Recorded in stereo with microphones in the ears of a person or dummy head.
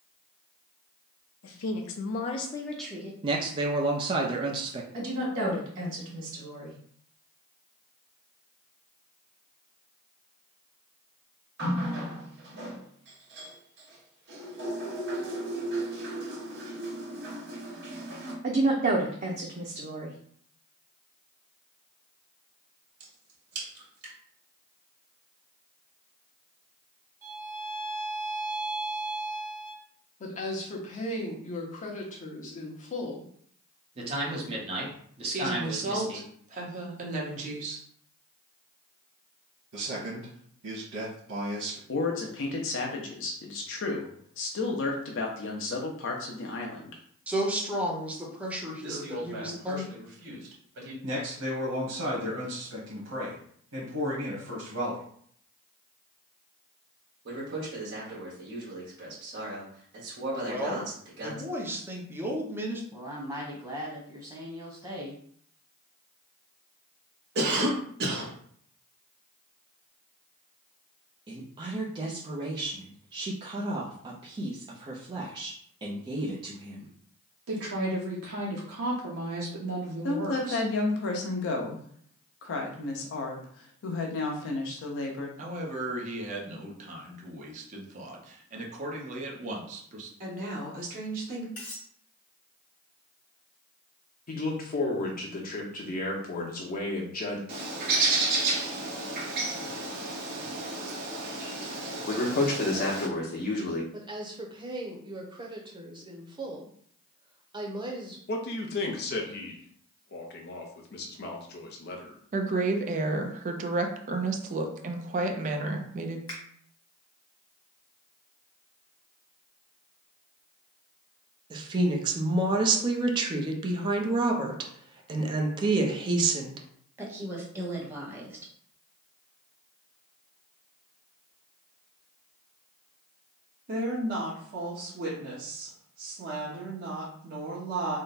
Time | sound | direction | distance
1.4 | a woman speaking | 80° left | 0.8 m
3.2 | a man speaking | 30° right (ahead or behind) | 0.5 m
4.9 | a woman speaking | 40° right (ahead or behind) | 2 m
11.6 | a running tap | 70° right (ahead or behind) | 1.9 m
18.4 | a woman speaking | 45° right (ahead or behind) | 0.5 m
23.0 | a crack | 65° right (ahead or behind) | 2 m
27.2 | a violin | 15° right (ahead or behind) | 1.1 m
30.2 | a woman speaking | 40° left (ahead or behind) | 0.8 m
34.0 | a man speaking | 35° right (ahead or behind) | 1.1 m
35.3 | a woman speaking | 45° right (ahead or behind) | 1.4 m
39.7 | a man speaking | 80° right | 1.5 m
41.9 | a man speaking | 60° left (ahead or behind) | 0.8 m
47.3 | a woman speaking | 10° right (ahead or behind) | 1.0 m
48.8 | a man speaking | 75° right (ahead or behind) | 2 m
51.0 | a man speaking | 75° right (ahead or behind) | 1.3 m
57.2 | a man speaking | 65° right (ahead or behind) | 1.6 m
60.4 | a man speaking | 15° right (ahead or behind) | 0.8 m
62.9 | a man speaking | 15° right (ahead or behind) | 0.8 m
67.3 | a cough | 60° right (ahead or behind) | 1.1 m
71.3 | a woman speaking | 25° right (ahead or behind) | 0.6 m
77.5 | a woman speaking | 70° right (ahead or behind) | 0.7 m
80.0 | a woman speaking | 70° left (ahead or behind) | 0.9 m
85.4 | a man speaking | 40° right (ahead or behind) | 1.1 m
90.2 | a woman speaking | 50° right (ahead or behind) | 1.9 m
91.6 | cutlery clinking | 30° left (ahead or behind) | 1.3 m
94.3 | a man speaking | 45° left (ahead or behind) | 0.9 m
97.5 | a bird | 55° right (ahead or behind) | 1.6 m
102.1 | a man speaking | 50° left (ahead or behind) | 0.9 m
103.9 | a woman speaking | 25° right (ahead or behind) | 0.7 m
108.3 | a man speaking | 50° left (ahead or behind) | 0.6 m
112.3 | a woman speaking | 45° right (ahead or behind) | 0.7 m
116.3 | a finger snap | 25° left (ahead or behind) | 1.2 m
121.5 | a woman speaking | 25° right (ahead or behind) | 0.7 m
127.0 | a woman speaking | 15° right (ahead or behind) | 1.2 m
133.7 | a woman speaking | 50° right (ahead or behind) | 1.6 m